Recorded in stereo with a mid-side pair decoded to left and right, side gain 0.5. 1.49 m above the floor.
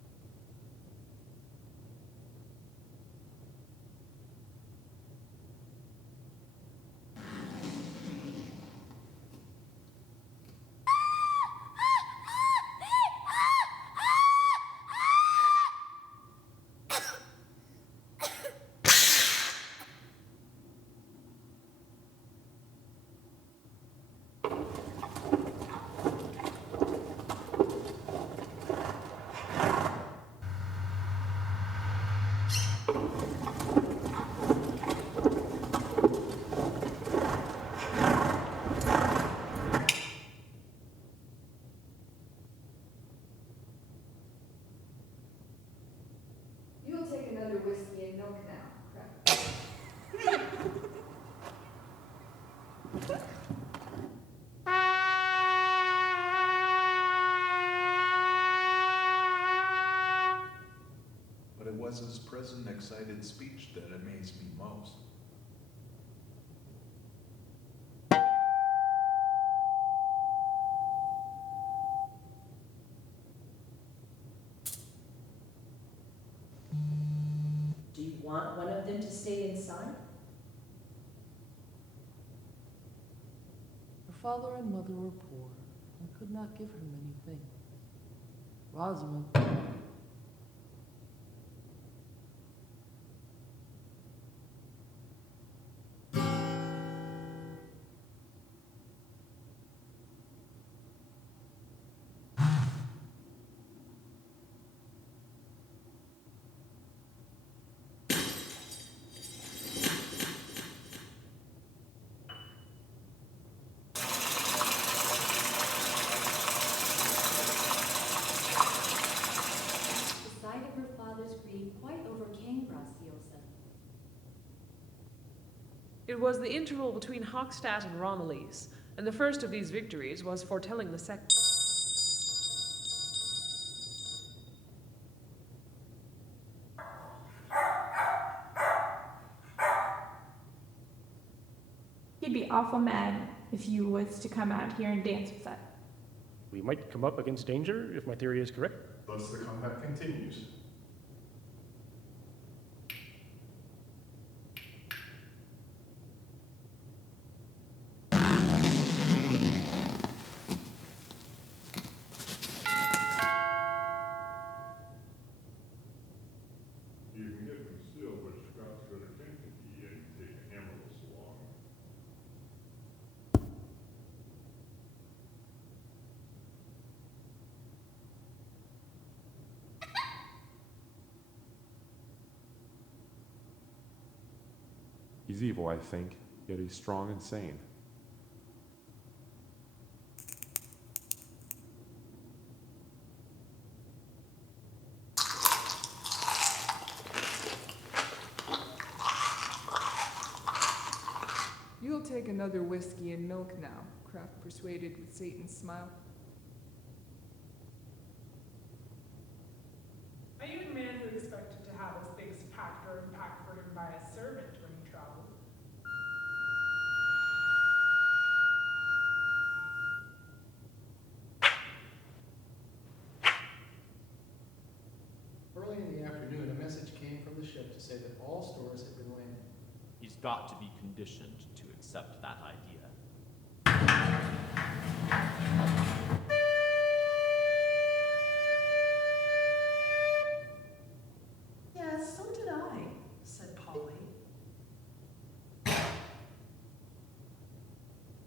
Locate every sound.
7.2 s a zipper: 50° left, 3 m
10.9 s a scream: 45° left, 0.6 m
16.9 s a cough: 20° right, 1.1 m
18.8 s a drill: 40° left, 1.3 m
24.4 s breathing: 65° right, 1.5 m
30.4 s a bird: 5° left, 3 m
32.9 s breathing: 30° right, 2.5 m
39.9 s dripping: 5° left, 1.2 m
46.8 s a woman speaking: 70° left, 6 m
49.3 s laughter: 65° right, 1.4 m
54.7 s a trumpet: 30° left, 1.0 m
61.6 s a man speaking: 45° left, 3.5 m
68.1 s a guitar: 55° left, 0.5 m
74.7 s keys jangling: 15° left, 1.5 m
76.5 s a phone buzzing: 5° left, 0.9 m
77.9 s a woman speaking: 45° left, 4 m
84.1 s a woman speaking: 15° right, 1.7 m
89.3 s a thud: 35° left, 4 m
96.1 s a guitar: 70° left, 4.5 m
102.4 s a phone buzzing: 15° left, 1.3 m
108.1 s breaking glass: 50° left, 4.5 m
112.3 s a piano: 60° left, 6 m
114.0 s boiling: straight ahead, 2 m
120.2 s a woman speaking: 60° left, 4 m
126.1 s a woman speaking: 20° right, 1.0 m
131.3 s a bell: straight ahead, 1.5 m
136.8 s a dog barking: 35° left, 3.5 m
142.2 s a woman speaking: 30° right, 1.5 m
146.5 s a man speaking: 60° right, 0.7 m
149.1 s a man speaking: 60° left, 7.5 m
152.9 s cutlery clinking: 30° left, 3.5 m
158.1 s a zipper: 30° left, 1.0 m
162.7 s a doorbell: 45° right, 2.5 m
167.1 s a man speaking: 40° left, 4 m
173.3 s tapping: 25° left, 0.6 m
179.8 s a giggle: 15° left, 2 m
185.3 s a man speaking: 20° right, 0.6 m
190.2 s a crack: 35° left, 0.5 m
195.2 s chewing: 20° left, 1.1 m
201.8 s a woman speaking: 20° left, 1.3 m
210.4 s a woman speaking: 55° left, 6.5 m
215.8 s a flute: 40° left, 0.8 m
221.4 s a whoosh: 35° left, 0.6 m
225.6 s a man speaking: 70° left, 5.5 m
230.0 s a man speaking: 30° left, 1.4 m
233.7 s a sliding door: 55° left, 1.0 m
236.3 s a flute: 50° left, 1.4 m
241.7 s a woman speaking: 45° left, 5.5 m
243.7 s a cowbell: straight ahead, 2 m
245.7 s knocking: 55° left, 8.5 m